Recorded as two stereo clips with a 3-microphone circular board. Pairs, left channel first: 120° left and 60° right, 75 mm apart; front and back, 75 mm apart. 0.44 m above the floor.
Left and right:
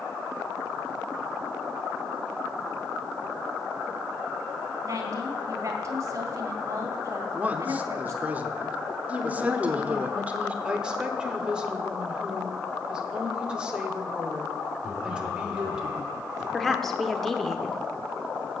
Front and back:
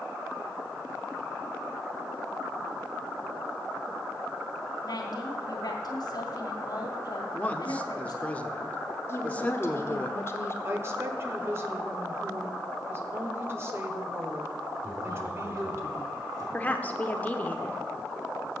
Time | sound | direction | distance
4.8 | a woman speaking | 15° right | 1.9 m
7.3 | a man speaking | 35° right | 0.7 m
9.1 | a woman speaking | 5° right | 1.0 m
10.6 | a woman speaking | 135° right | 1.2 m
14.8 | a man speaking | 145° right | 4 m
16.5 | a woman speaking | 40° left | 0.8 m